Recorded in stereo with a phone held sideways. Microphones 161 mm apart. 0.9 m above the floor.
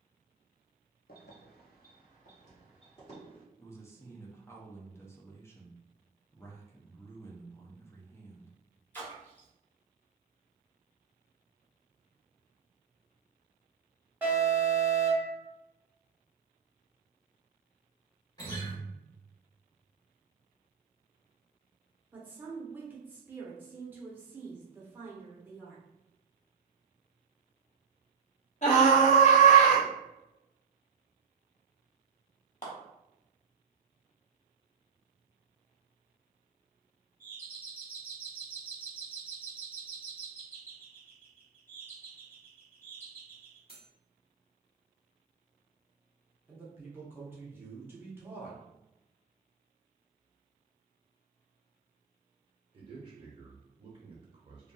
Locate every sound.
1.1 s keys jangling: 65° left (ahead or behind), 0.5 m; by 3.4 s 35° left (ahead or behind), 1.7 m
3.6 s a man speaking: 15° left (ahead or behind), 0.5 m
8.9 s a splash: 10° left (ahead or behind), 1.0 m
14.2 s an alarm: 10° right (ahead or behind), 1.3 m
18.4 s a guitar: 25° left (ahead or behind), 1.5 m
22.1 s a woman speaking: 10° right (ahead or behind), 0.6 m
28.6 s a scream: 45° left (ahead or behind), 1.1 m
32.6 s a clap: 45° left (ahead or behind), 1.0 m
37.2 s a doorbell: 15° left (ahead or behind), 0.9 m
43.7 s cutlery clinking: 75° left (ahead or behind), 1.1 m
46.5 s a man speaking: 15° right (ahead or behind), 0.7 m
52.7 s a man speaking: 40° right (ahead or behind), 0.6 m